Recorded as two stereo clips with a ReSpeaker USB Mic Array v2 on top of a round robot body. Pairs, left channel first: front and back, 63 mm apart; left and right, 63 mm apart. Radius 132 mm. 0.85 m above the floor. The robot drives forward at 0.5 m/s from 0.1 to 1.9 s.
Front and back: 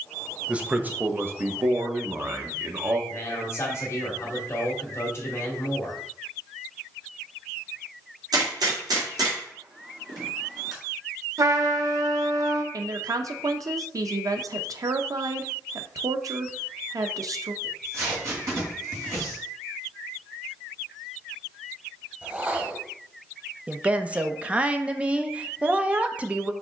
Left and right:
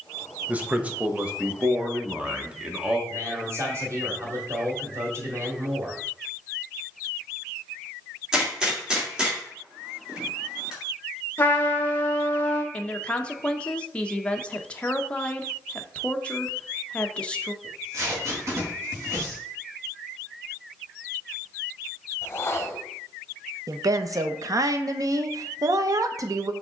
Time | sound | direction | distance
0.5 | a man speaking | 125° right | 1.1 m
3.1 | a man speaking | 45° right | 2.0 m
8.3 | a gunshot | 170° right | 2.5 m
11.4 | a trumpet | 150° left | 1.0 m
12.7 | a woman speaking | 160° left | 0.6 m
17.6 | tape being pulled | 140° right | 2.5 m
22.2 | a whoosh | 125° left | 1.0 m
23.7 | a woman speaking | 110° right | 0.8 m